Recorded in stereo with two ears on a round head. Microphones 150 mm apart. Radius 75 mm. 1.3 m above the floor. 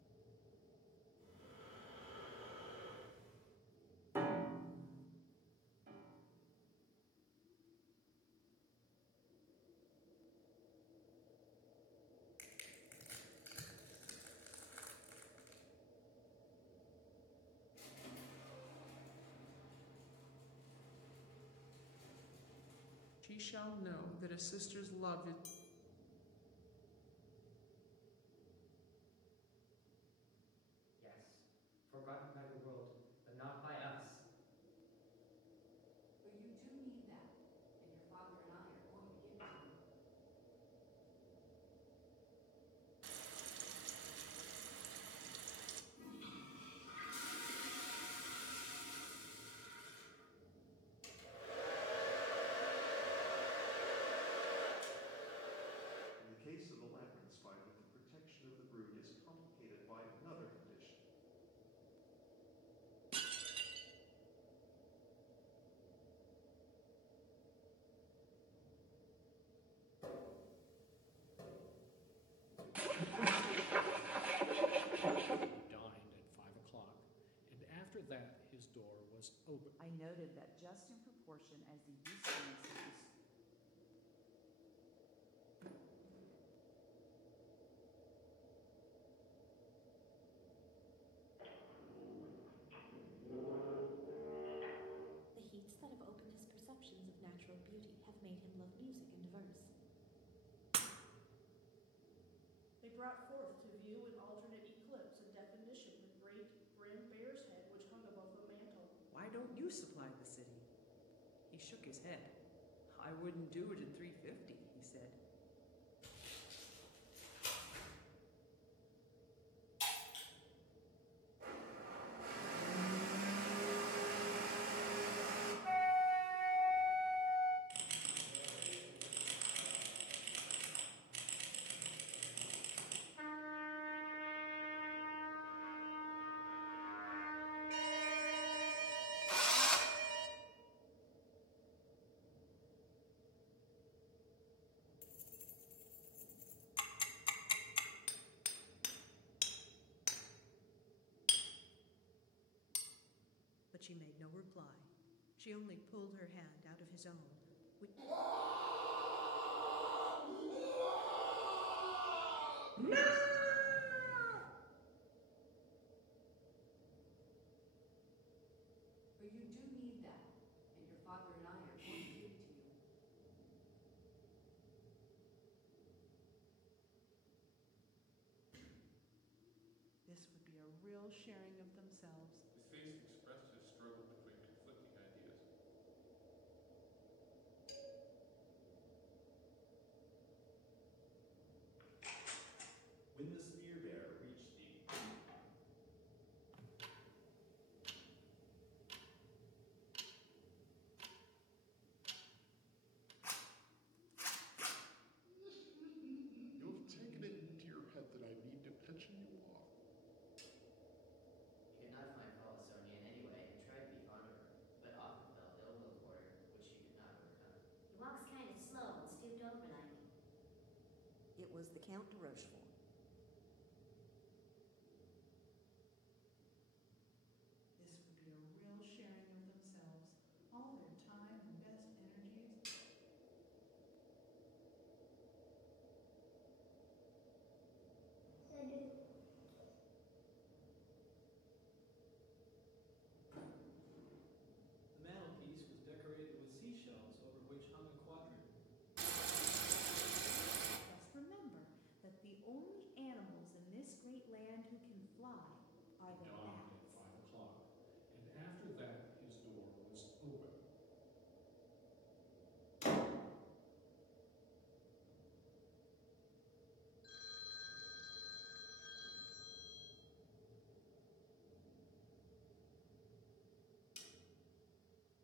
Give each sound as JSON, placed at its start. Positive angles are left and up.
{"t": 1.2, "sound": "breathing", "side_deg": 45, "distance_m": 5.0}
{"t": 4.2, "sound": "a piano", "side_deg": -15, "distance_m": 1.0}
{"t": 5.9, "sound": "a piano", "side_deg": -50, "distance_m": 1.6}
{"t": 12.4, "sound": "crushing", "side_deg": 10, "distance_m": 1.6}
{"t": 17.7, "sound": "a squeak", "side_deg": 60, "distance_m": 2.0}
{"t": 23.2, "sound": "a woman speaking", "side_deg": 65, "distance_m": 0.8}
{"t": 25.4, "sound": "a chime", "side_deg": 40, "distance_m": 0.8}
{"t": 31.0, "sound": "a man speaking", "side_deg": 75, "distance_m": 4.0}
{"t": 36.2, "sound": "a woman speaking", "side_deg": -20, "distance_m": 4.5}
{"t": 39.4, "sound": "a piano", "side_deg": 35, "distance_m": 5.0}
{"t": 43.0, "sound": "frying", "side_deg": -70, "distance_m": 0.7}
{"t": 45.9, "sound": "a toilet flushing", "side_deg": 45, "distance_m": 2.5}
{"t": 51.0, "sound": "a hair dryer", "side_deg": 30, "distance_m": 3.0}
{"t": 56.2, "sound": "a man speaking", "side_deg": 20, "distance_m": 1.5}
{"t": 63.1, "sound": "dishes clattering", "side_deg": -30, "distance_m": 0.6}
{"t": 70.0, "sound": "tapping", "side_deg": 20, "distance_m": 1.1}
{"t": 72.8, "sound": "dishes clattering", "side_deg": -10, "distance_m": 0.6}
{"t": 75.5, "sound": "a man speaking", "side_deg": 45, "distance_m": 0.6}
{"t": 79.8, "sound": "a woman speaking", "side_deg": -5, "distance_m": 0.5}
{"t": 82.0, "sound": "tape being pulled", "side_deg": 15, "distance_m": 1.8}
{"t": 85.6, "sound": "a sliding door", "side_deg": -55, "distance_m": 1.0}
{"t": 91.4, "sound": "a squeak", "side_deg": 40, "distance_m": 4.5}
{"t": 95.4, "sound": "a woman speaking", "side_deg": -30, "distance_m": 1.0}
{"t": 100.7, "sound": "breaking glass", "side_deg": -30, "distance_m": 0.6}
{"t": 102.8, "sound": "a woman speaking", "side_deg": -30, "distance_m": 2.0}
{"t": 109.1, "sound": "a woman speaking", "side_deg": 50, "distance_m": 0.9}
{"t": 116.0, "sound": "sawing", "side_deg": 50, "distance_m": 3.0}
{"t": 119.8, "sound": "breaking glass", "side_deg": 75, "distance_m": 5.0}
{"t": 121.4, "sound": "a blender", "side_deg": -50, "distance_m": 1.9}
{"t": 125.6, "sound": "a flute", "side_deg": 0, "distance_m": 1.3}
{"t": 127.7, "sound": "a bell", "side_deg": -50, "distance_m": 1.8}
{"t": 133.2, "sound": "a trumpet", "side_deg": 30, "distance_m": 2.5}
{"t": 137.7, "sound": "an alarm", "side_deg": -75, "distance_m": 1.2}
{"t": 139.3, "sound": "a drill", "side_deg": 5, "distance_m": 0.8}
{"t": 145.0, "sound": "keys jangling", "side_deg": 50, "distance_m": 0.7}
{"t": 146.8, "sound": "ticking", "side_deg": 25, "distance_m": 0.5}
{"t": 148.1, "sound": "hammering", "side_deg": 40, "distance_m": 0.8}
{"t": 153.7, "sound": "a woman speaking", "side_deg": 60, "distance_m": 0.6}
{"t": 158.0, "sound": "a scream", "side_deg": 5, "distance_m": 3.5}
{"t": 162.8, "sound": "a scream", "side_deg": -55, "distance_m": 0.7}
{"t": 169.2, "sound": "a woman speaking", "side_deg": 0, "distance_m": 5.0}
{"t": 171.8, "sound": "whispering", "side_deg": 40, "distance_m": 3.0}
{"t": 178.5, "sound": "a thud", "side_deg": -10, "distance_m": 3.5}
{"t": 180.1, "sound": "a woman speaking", "side_deg": -5, "distance_m": 0.8}
{"t": 182.5, "sound": "a man speaking", "side_deg": -80, "distance_m": 1.9}
{"t": 187.7, "sound": "a man speaking", "side_deg": 55, "distance_m": 2.5}
{"t": 191.8, "sound": "tearing paper", "side_deg": 45, "distance_m": 1.6}
{"t": 193.1, "sound": "a man speaking", "side_deg": -20, "distance_m": 5.0}
{"t": 194.9, "sound": "crushing", "side_deg": 75, "distance_m": 2.5}
{"t": 196.5, "sound": "ticking", "side_deg": -35, "distance_m": 0.8}
{"t": 203.2, "sound": "a zipper", "side_deg": 10, "distance_m": 1.0}
{"t": 205.2, "sound": "laughter", "side_deg": -20, "distance_m": 4.5}
{"t": 206.6, "sound": "a man speaking", "side_deg": -50, "distance_m": 0.9}
{"t": 210.4, "sound": "a snare drum", "side_deg": 0, "distance_m": 4.5}
{"t": 211.7, "sound": "a man speaking", "side_deg": 35, "distance_m": 4.0}
{"t": 217.9, "sound": "a woman speaking", "side_deg": 70, "distance_m": 4.0}
{"t": 221.4, "sound": "a woman speaking", "side_deg": -20, "distance_m": 0.6}
{"t": 227.8, "sound": "a woman speaking", "side_deg": 40, "distance_m": 2.5}
{"t": 232.7, "sound": "a snare drum", "side_deg": 5, "distance_m": 5.0}
{"t": 238.3, "sound": "a child speaking", "side_deg": 75, "distance_m": 1.7}
{"t": 243.3, "sound": "a sliding door", "side_deg": 65, "distance_m": 3.5}
{"t": 244.9, "sound": "a man speaking", "side_deg": -20, "distance_m": 2.5}
{"t": 249.0, "sound": "frying", "side_deg": -65, "distance_m": 1.1}
{"t": 250.9, "sound": "a woman speaking", "side_deg": 40, "distance_m": 0.7}
{"t": 256.1, "sound": "a man speaking", "side_deg": -40, "distance_m": 2.5}
{"t": 262.8, "sound": "a door slam", "side_deg": 40, "distance_m": 1.5}
{"t": 267.0, "sound": "a phone ringing", "side_deg": 55, "distance_m": 1.1}
{"t": 274.0, "sound": "a snare drum", "side_deg": 40, "distance_m": 2.0}